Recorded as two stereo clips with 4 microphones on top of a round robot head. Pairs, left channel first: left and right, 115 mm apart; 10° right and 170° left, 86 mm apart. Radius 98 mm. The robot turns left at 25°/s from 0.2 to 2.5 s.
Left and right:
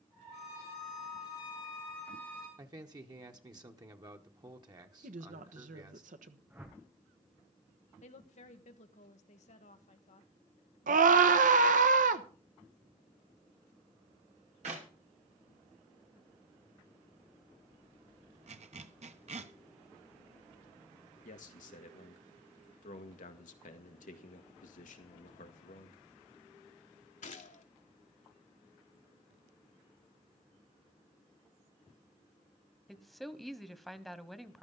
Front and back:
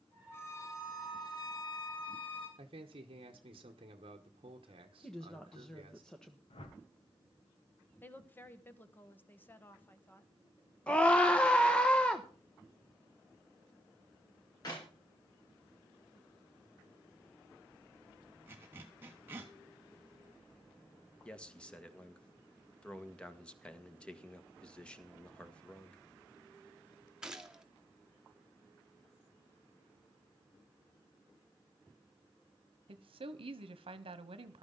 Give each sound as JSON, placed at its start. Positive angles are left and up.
{"t": 0.3, "sound": "a violin", "azimuth_deg": 55, "distance_m": 4.5}
{"t": 2.6, "sound": "a man speaking", "azimuth_deg": -145, "distance_m": 1.1}
{"t": 5.0, "sound": "a woman speaking", "azimuth_deg": -90, "distance_m": 1.1}
{"t": 6.5, "sound": "a whoosh", "azimuth_deg": -15, "distance_m": 1.8}
{"t": 8.0, "sound": "a woman speaking", "azimuth_deg": 60, "distance_m": 1.5}
{"t": 10.9, "sound": "a scream", "azimuth_deg": -85, "distance_m": 1.1}
{"t": 14.6, "sound": "a clap", "azimuth_deg": -60, "distance_m": 2.5}
{"t": 18.5, "sound": "a zipper", "azimuth_deg": -115, "distance_m": 1.1}
{"t": 21.2, "sound": "a man speaking", "azimuth_deg": 70, "distance_m": 1.7}
{"t": 27.2, "sound": "a gunshot", "azimuth_deg": 90, "distance_m": 1.7}
{"t": 32.9, "sound": "a woman speaking", "azimuth_deg": 180, "distance_m": 1.1}